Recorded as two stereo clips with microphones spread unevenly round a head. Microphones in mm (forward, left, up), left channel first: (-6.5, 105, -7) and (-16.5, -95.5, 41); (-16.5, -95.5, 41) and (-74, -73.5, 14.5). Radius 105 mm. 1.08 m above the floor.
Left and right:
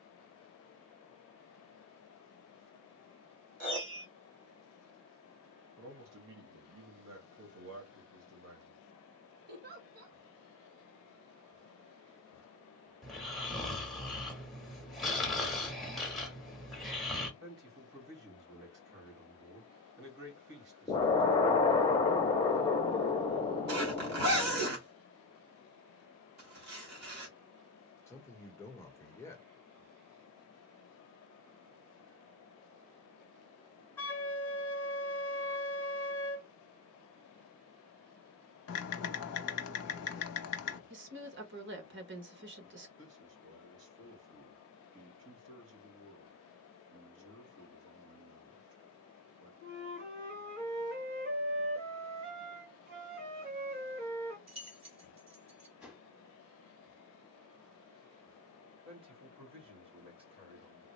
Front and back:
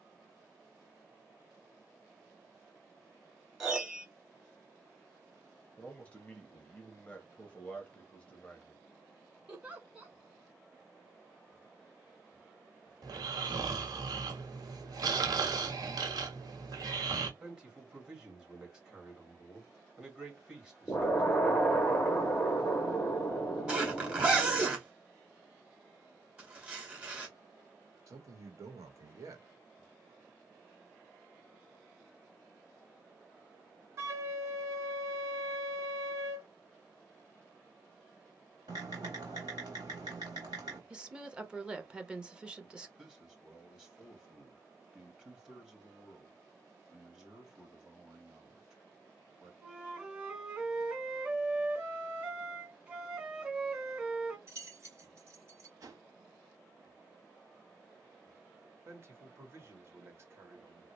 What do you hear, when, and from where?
3.6 s a piano: 120° right, 2 m
5.8 s a man speaking: 105° right, 1.0 m
9.5 s a giggle: 140° right, 1.5 m
13.0 s snoring: 175° right, 1.3 m
17.4 s a man speaking: 130° right, 2 m
20.9 s an explosion: 80° left, 0.7 m
23.7 s a zipper: 125° right, 1.8 m
28.1 s a man speaking: 160° left, 1.1 m
34.0 s a flute: 160° left, 1.2 m
38.7 s typing on a keyboard: 100° left, 0.8 m
40.9 s a woman speaking: 130° right, 1.3 m
43.0 s a man speaking: 125° right, 2 m
49.6 s a flute: 120° right, 2 m
54.5 s keys jangling: 155° right, 2 m
55.8 s a whoosh: 160° right, 1.2 m
58.9 s a man speaking: 160° right, 1.8 m